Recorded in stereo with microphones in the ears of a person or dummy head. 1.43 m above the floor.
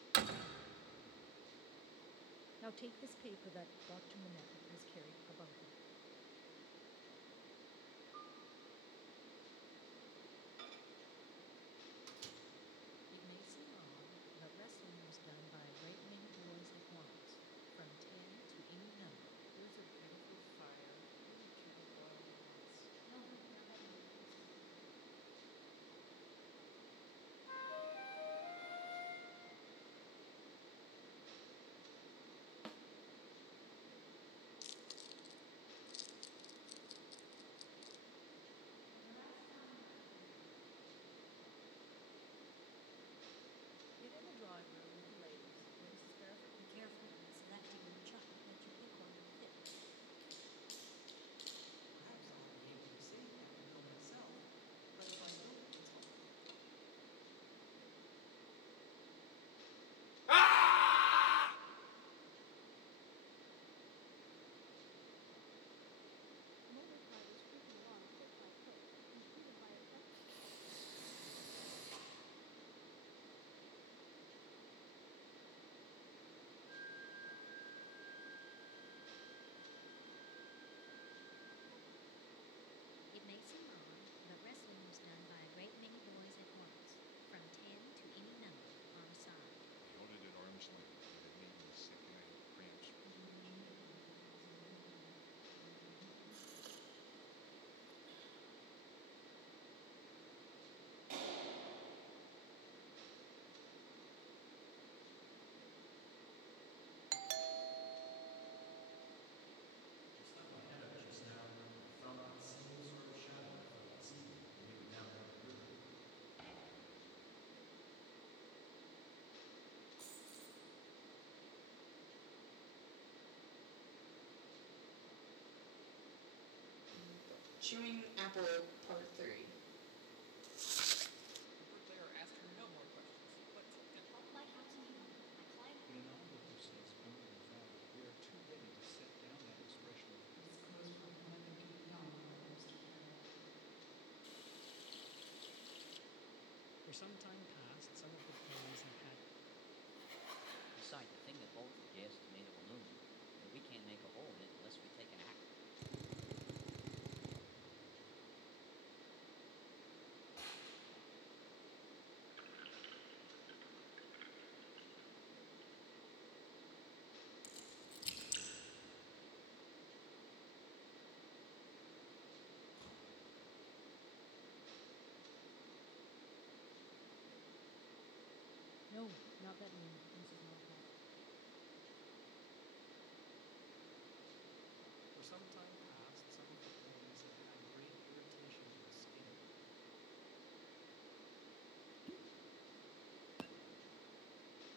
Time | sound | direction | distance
0.1 | a door slam | 55° right (ahead or behind) | 1.3 m
2.6 | a woman speaking | 5° left (ahead or behind) | 0.6 m
8.1 | a piano | 80° right | 1.6 m
10.6 | a microwave | 70° right (ahead or behind) | 1.4 m
13.1 | a woman speaking | 20° left (ahead or behind) | 1.2 m
19.6 | a woman speaking | 55° left (ahead or behind) | 1.9 m
23.1 | a woman speaking | 35° left (ahead or behind) | 3.5 m
27.5 | a flute | 30° left (ahead or behind) | 1.8 m
32.6 | a snare drum | centre (ahead or behind) | 1.1 m
34.6 | chewing | 50° left (ahead or behind) | 0.7 m
38.9 | a woman speaking | 60° left (ahead or behind) | 3.5 m
44.0 | a woman speaking | 10° left (ahead or behind) | 2 m
46.6 | a woman speaking | 45° right (ahead or behind) | 3 m
49.6 | a pop | 75° left (ahead or behind) | 7 m
51.9 | a woman speaking | 80° left | 3.5 m
55.0 | crushing | 25° left (ahead or behind) | 3 m
60.3 | a scream | 60° left (ahead or behind) | 0.6 m
66.7 | a woman speaking | 55° right (ahead or behind) | 0.6 m
70.1 | tearing paper | 10° left (ahead or behind) | 6.5 m
76.7 | a flute | 5° right (ahead or behind) | 4 m
83.1 | a woman speaking | 50° left (ahead or behind) | 0.8 m
89.8 | a man speaking | 50° left (ahead or behind) | 0.9 m
93.0 | a woman speaking | 30° left (ahead or behind) | 8.5 m
96.3 | a gasp | 55° right (ahead or behind) | 3.5 m
101.1 | a clap | 40° right (ahead or behind) | 6.5 m
107.1 | a doorbell | 65° right (ahead or behind) | 0.9 m
110.2 | a man speaking | 45° left (ahead or behind) | 9.5 m
116.4 | dishes clattering | 5° left (ahead or behind) | 4.5 m
120.0 | a dropped coin | 5° left (ahead or behind) | 5.5 m
126.9 | chewing | 70° right (ahead or behind) | 0.6 m
131.6 | a man speaking | 35° right (ahead or behind) | 1.5 m
134.1 | a woman speaking | centre (ahead or behind) | 6 m
135.9 | a man speaking | 5° right (ahead or behind) | 1.9 m
140.4 | a woman speaking | 60° left (ahead or behind) | 8.5 m
144.2 | a running tap | 30° left (ahead or behind) | 1.1 m
146.9 | a man speaking | 40° left (ahead or behind) | 0.7 m
148.2 | a zipper | 80° left | 6 m
150.8 | a man speaking | 10° left (ahead or behind) | 1.1 m
155.8 | a drill | 25° right (ahead or behind) | 0.6 m
160.4 | a gunshot | 15° left (ahead or behind) | 1.6 m
162.3 | keys jangling | 25° right (ahead or behind) | 2.5 m
167.4 | a crack | 25° left (ahead or behind) | 5 m
172.8 | a gunshot | 25° left (ahead or behind) | 3 m
178.9 | a woman speaking | 25° left (ahead or behind) | 0.5 m
185.2 | a man speaking | 80° right | 1.7 m
192.1 | a pop | centre (ahead or behind) | 1.2 m